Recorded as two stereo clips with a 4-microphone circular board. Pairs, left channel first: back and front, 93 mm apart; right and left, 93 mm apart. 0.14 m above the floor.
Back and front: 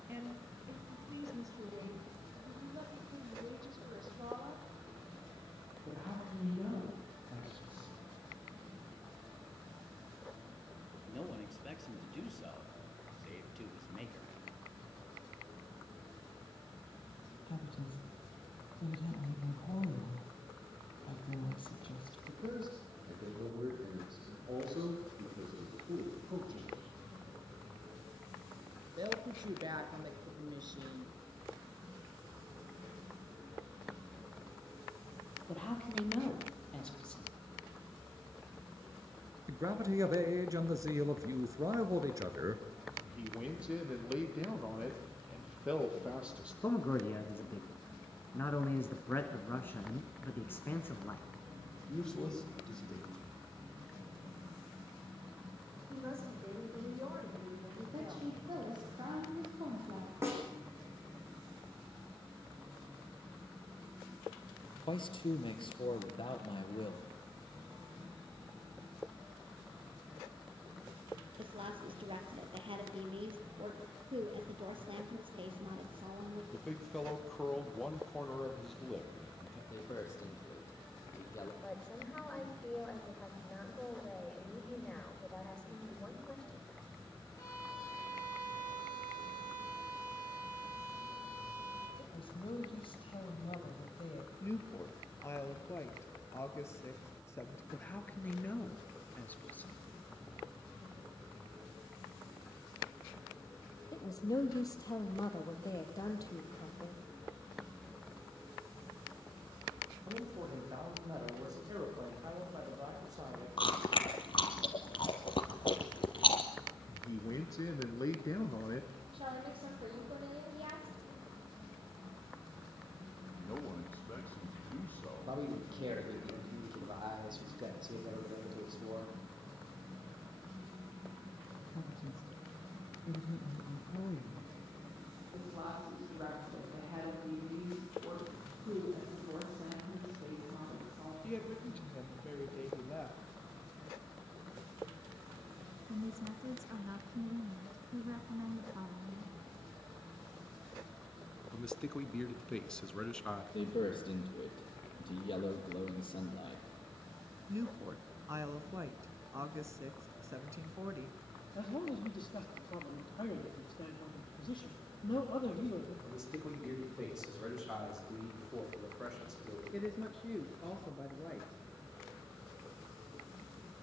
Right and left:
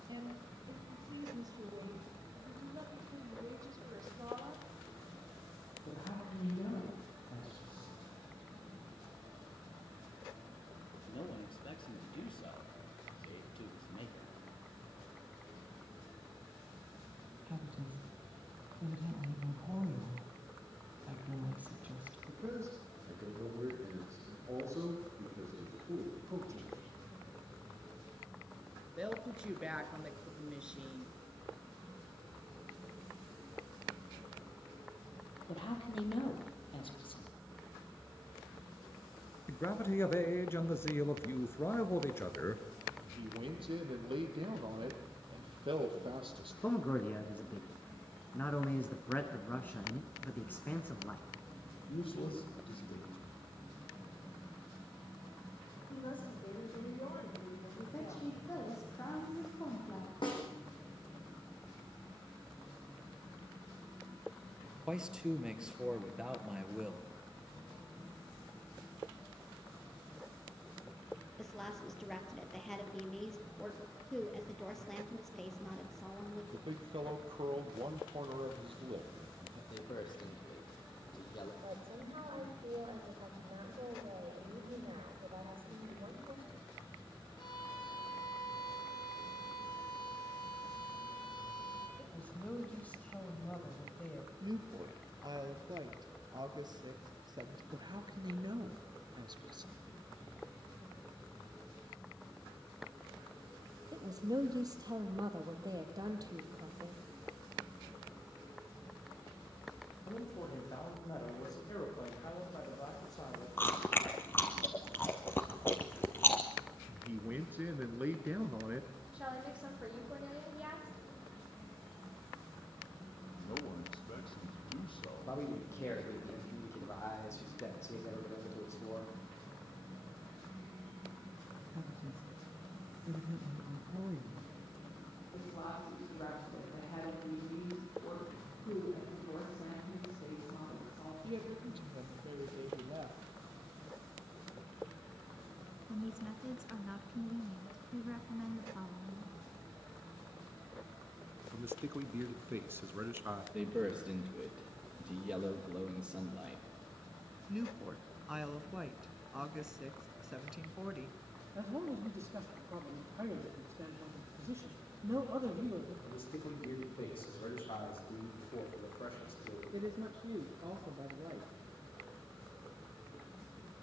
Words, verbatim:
And if you please, Mister Wade, would you let me put in wages for Estrella? But how can we know, Precious? No one expects him to do so, save to his maker. Countess, in time and Harlow, I can suggest the first. I can go where it ends, also because of the pool. Okay. They'll put you back on the cooking machine. But how can we know, Ezra? The gravity of age and the zeal of youth rivaled each other. She went in and laid down on it and fell fastest. Fomagordia is a big one. Not only is the breadth of Russia, but the expanse of life. Useless is different. He must be waiting for the yarn. Let's read first down to his cornflower. Twice two makes four without my will. This last was directed at the head of the news report, who, as the door slammed in his face, nodded solemnly. The big fellow curled one corner of his lip in contempt. He burst into it. He yelled. But somehow I feel as if I cannot go away and leave you now without asking you one question. It was no use telling Mother that they at Newport, Isle of Wight, August sixth, seventeen. But how can they know? Answers. It was no use telling Mother what they had done to you, Crawford. Coming toward him bound in metal was an aeroplane piloted by the Doctor Silent. He went in and laid down on it. Shall I make some for you, Cornelia? He asked. No one expects him to do so. Bobby didn't care to greet the uncommunicative eyes whose depths he had never been able to explore. Countess, evidently I call you. This last was directed at the head of the news report, who, as the door slammed in his face, nodded solemnly. He had written to him the very day he left. When these methods are not convenient, we recommend the following. From his thickly bearded face, his reddish eye. They burst into it, into yellow glowing sunlight. Newport, Isle of Wight, August sixth, seventeen forty. As long as we discuss the problem entirely from the standpoint of the physician, no other view of it. From his thickly bearded face, his reddish eyes gleamed forth a refreshing stability. It is much used, also by the right.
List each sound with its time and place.
0.1 s a woman speaking: 60° left, 3.5 m; by 4.7 s 40° left, 7 m
5.8 s a man speaking: 70° right, 8.5 m
11.1 s a man speaking: 90° right, 3 m
17.5 s a woman speaking: 165° left, 3.5 m
22.3 s a man speaking: 35° left, 6.5 m
29.0 s a woman speaking: 15° left, 2.5 m
35.5 s a man speaking: 100° right, 5 m
39.5 s a man speaking: 35° right, 2.0 m
43.0 s a man speaking: 80° left, 4.5 m
46.6 s a man speaking: 140° right, 1.7 m
51.9 s a man speaking: 95° right, 6.5 m
55.9 s a woman speaking: 65° right, 8 m
57.9 s a woman speaking: 35° right, 6.5 m
60.2 s a snare drum: 60° right, 8 m
64.9 s a man speaking: 170° left, 3 m
71.4 s a woman speaking: 5° right, 3 m
76.5 s a man speaking: 95° left, 3 m
79.7 s a man speaking: 125° right, 5 m
81.6 s a woman speaking: 95° left, 9 m
87.4 s a violin: 120° right, 7 m
92.0 s a woman speaking: 160° right, 4.5 m
94.4 s a woman speaking: 125° left, 3 m
97.7 s a man speaking: 110° left, 2.5 m
103.9 s a woman speaking: 135° left, 3.5 m
110.0 s a man speaking: 45° right, 8.5 m
113.6 s chewing: 155° right, 2.5 m
116.9 s a man speaking: 155° left, 1.8 m
119.1 s a woman speaking: 15° left, 7 m
123.4 s a man speaking: 105° right, 5 m
125.3 s a man speaking: 30° right, 6 m
131.7 s a woman speaking: 145° left, 2.0 m
135.3 s a woman speaking: 50° right, 10 m
141.2 s a woman speaking: 105° left, 4 m
145.9 s a woman speaking: 15° left, 1.4 m
151.5 s a man speaking: 110° left, 1.3 m
153.5 s a man speaking: 170° left, 3.5 m
157.5 s a woman speaking: 15° left, 1.4 m
161.6 s a man speaking: 145° left, 3.5 m
166.0 s a man speaking: 80° right, 9.5 m
169.7 s a woman speaking: 95° left, 2.5 m